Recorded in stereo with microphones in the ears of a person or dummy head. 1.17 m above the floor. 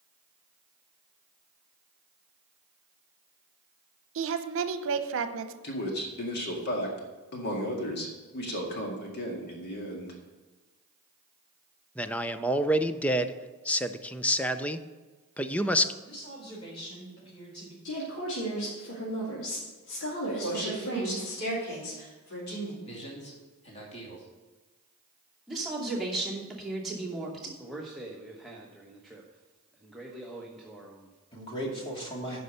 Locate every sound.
4.2 s a woman speaking: 70° right (ahead or behind), 0.9 m
5.6 s a man speaking: 55° left (ahead or behind), 2 m
11.9 s a man speaking: 5° left (ahead or behind), 0.5 m
16.0 s a woman speaking: 30° left (ahead or behind), 4 m
17.9 s a woman speaking: 70° left (ahead or behind), 2.5 m
20.3 s a woman speaking: 50° left (ahead or behind), 4 m
22.8 s a man speaking: 35° left (ahead or behind), 2.5 m
25.5 s a woman speaking: centre (ahead or behind), 2.5 m
27.6 s a man speaking: centre (ahead or behind), 1.1 m
31.3 s a man speaking: 25° left (ahead or behind), 2 m